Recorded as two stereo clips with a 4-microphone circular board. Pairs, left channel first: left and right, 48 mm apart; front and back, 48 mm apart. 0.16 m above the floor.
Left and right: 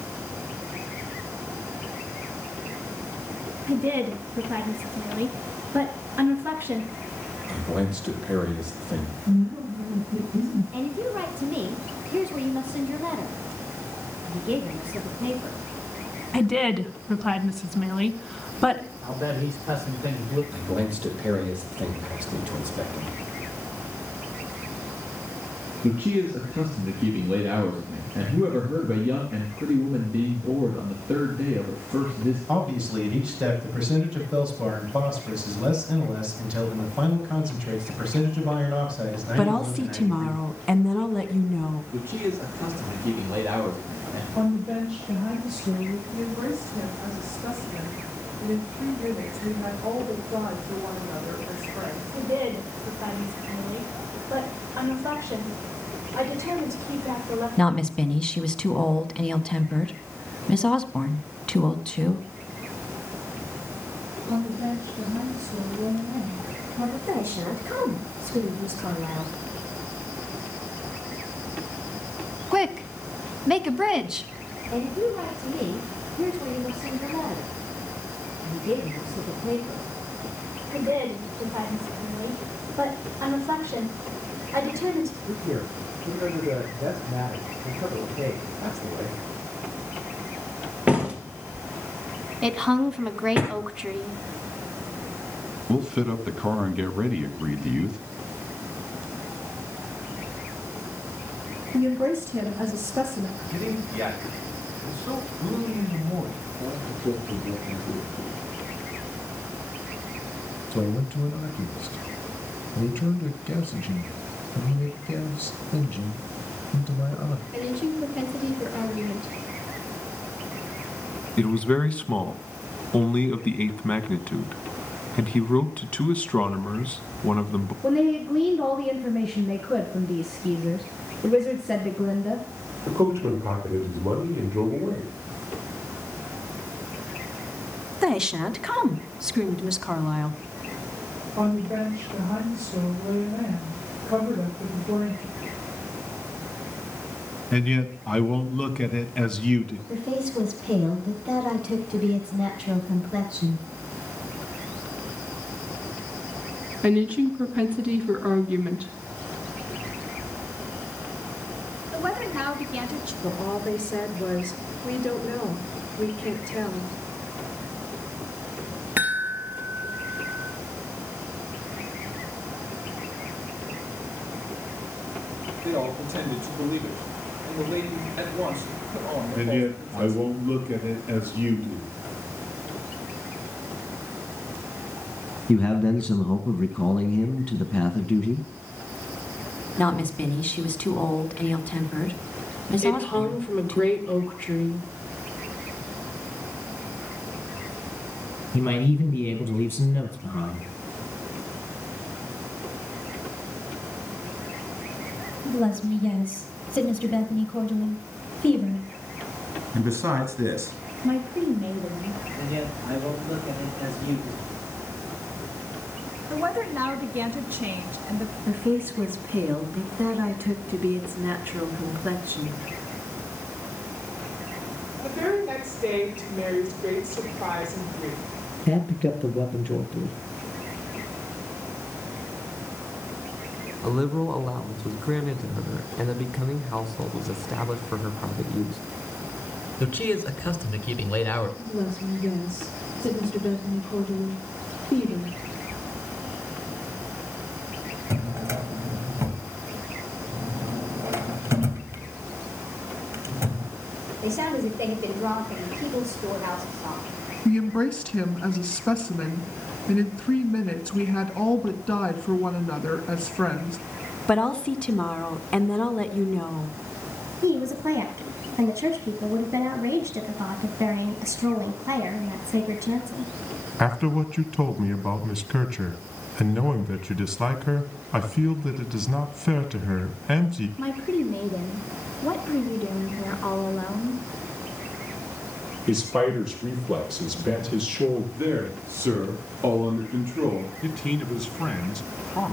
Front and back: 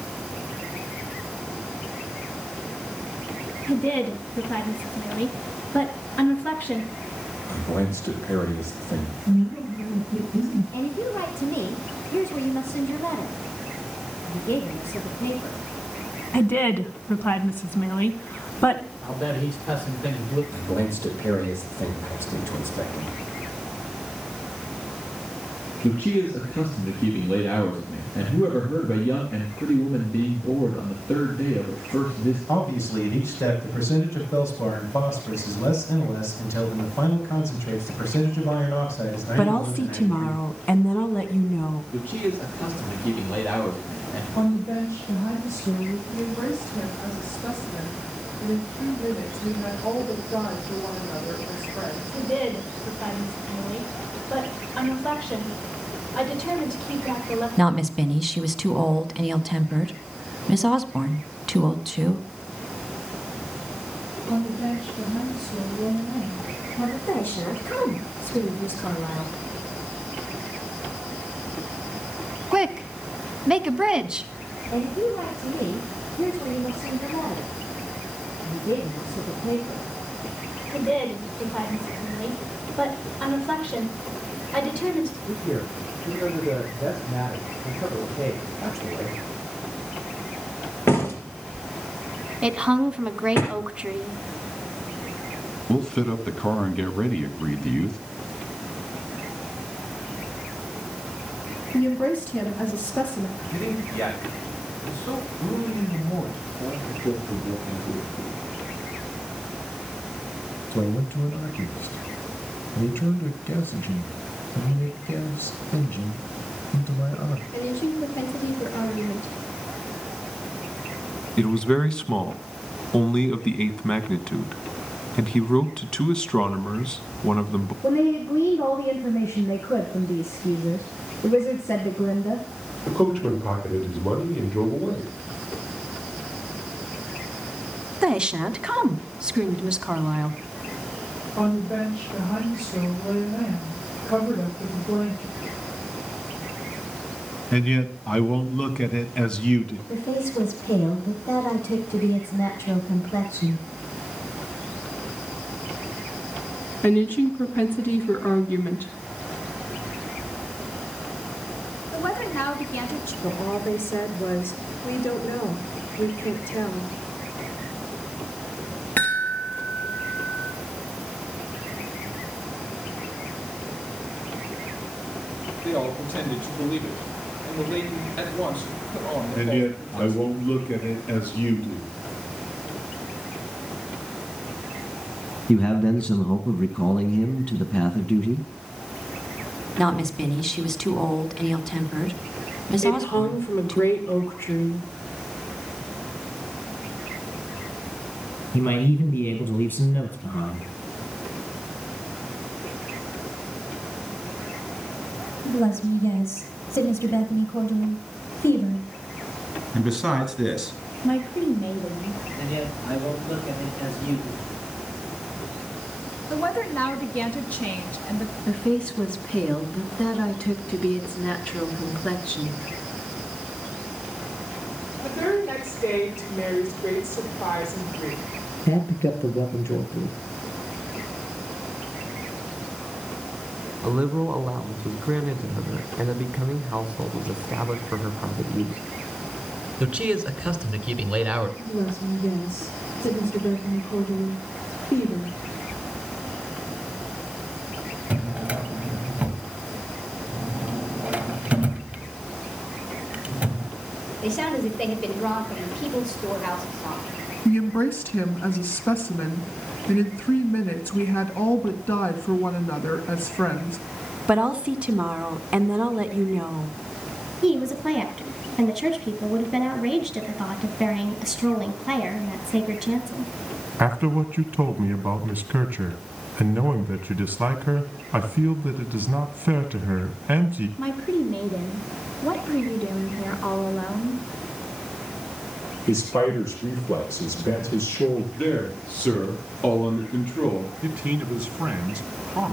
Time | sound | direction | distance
3.7 | a woman speaking | 50° right | 3.5 m
7.5 | a man speaking | 15° right | 6 m
9.3 | a woman speaking | 80° right | 8 m
10.7 | a woman speaking | 35° right | 4 m
16.3 | a woman speaking | 5° left | 1.5 m
19.0 | a man speaking | 60° right | 9.5 m
20.5 | a man speaking | 30° right | 6 m
25.8 | a man speaking | 45° right | 3.5 m
32.5 | a man speaking | 20° right | 7.5 m
39.4 | a woman speaking | 5° left | 1.3 m
41.9 | a man speaking | 50° right | 7.5 m
44.4 | a woman speaking | 15° right | 6 m
46.1 | a woman speaking | 65° right | 9 m
52.1 | a woman speaking | 70° right | 6.5 m
57.6 | a woman speaking | 95° left | 1.1 m
64.3 | a woman speaking | 80° right | 7.5 m
67.1 | a woman speaking | 45° right | 8.5 m
72.5 | a woman speaking | 140° right | 1.1 m
74.7 | a woman speaking | 15° right | 5.5 m
80.7 | a woman speaking | 65° right | 6 m
85.3 | a man speaking | 80° right | 8.5 m
90.9 | a door slam | 30° right | 3.5 m
92.4 | a woman speaking | 145° right | 1.1 m
95.7 | a man speaking | 45° right | 1.1 m
101.7 | a woman speaking | 55° right | 4.5 m
103.4 | a man speaking | 35° right | 8.5 m
106.6 | a man speaking | 35° right | 6 m
110.7 | a man speaking | 40° left | 2.5 m
117.5 | a woman speaking | 20° right | 4.5 m
121.4 | a man speaking | 60° left | 1.1 m
127.8 | a woman speaking | straight ahead | 2.5 m
132.9 | a man speaking | 70° right | 5.5 m
138.0 | a woman speaking | 145° right | 1.0 m
141.4 | a woman speaking | 65° right | 7.5 m
147.5 | a man speaking | 45° left | 1.1 m
149.9 | a woman speaking | 25° right | 6 m
156.8 | a woman speaking | 35° right | 2.5 m
161.9 | a woman speaking | 30° right | 2.5 m
163.2 | a woman speaking | 25° left | 3.5 m
169.0 | a chime | 45° right | 1.7 m
175.6 | a man speaking | 55° right | 4 m
179.3 | a man speaking | 50° right | 4.5 m
185.5 | a man speaking | 40° left | 1.1 m
189.8 | a woman speaking | 80° left | 1.9 m
192.8 | a woman speaking | 25° left | 3.5 m
198.5 | a man speaking | 40° left | 3 m
205.4 | a woman speaking | 30° left | 4 m
209.7 | a man speaking | 90° right | 3 m
211.0 | a woman speaking | 45° right | 4.5 m
212.4 | a man speaking | 50° right | 10 m
216.3 | a woman speaking | 50° right | 2.5 m
218.5 | a woman speaking | 60° right | 2.5 m
225.0 | a woman speaking | 30° right | 7.5 m
228.7 | a man speaking | 30° left | 4.5 m
233.8 | a man speaking | 175° left | 1.2 m
239.8 | a man speaking | 120° left | 1.7 m
241.6 | a woman speaking | 25° left | 3 m
248.1 | a drawer | 115° right | 1.3 m
254.2 | a woman speaking | 70° right | 4.5 m
257.4 | a woman speaking | 30° left | 2 m
264.3 | a woman speaking | 130° left | 1.3 m
267.4 | a woman speaking | 90° right | 3 m
273.8 | a man speaking | 170° right | 1.3 m
280.8 | a woman speaking | 50° left | 1.9 m
285.9 | a man speaking | 10° right | 5.5 m
288.3 | a man speaking | 55° right | 4.5 m
290.8 | a man speaking | 135° left | 1.3 m